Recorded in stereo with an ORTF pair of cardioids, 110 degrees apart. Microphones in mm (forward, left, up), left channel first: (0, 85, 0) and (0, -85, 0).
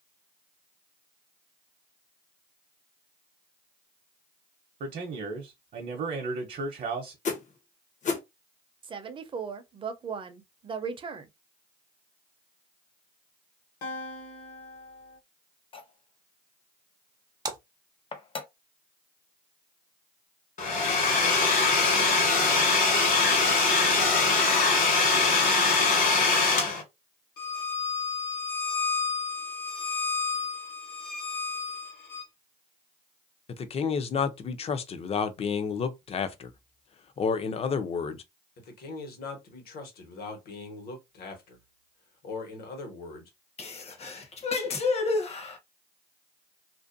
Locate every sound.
4.8 s a man speaking: 45° right, 0.7 m
7.2 s a whoosh: 45° left, 0.8 m
8.8 s a woman speaking: 30° right, 0.6 m
13.8 s a guitar: 65° left, 1.2 m
15.7 s cutlery clinking: 30° left, 0.6 m
17.4 s a splash: 25° right, 0.6 m
20.6 s a hair dryer: 50° left, 1.2 m
27.4 s a violin: 70° left, 1.0 m
33.5 s a man speaking: 35° left, 0.5 m
38.6 s a man speaking: 70° left, 1.2 m
43.6 s a sneeze: 40° left, 0.8 m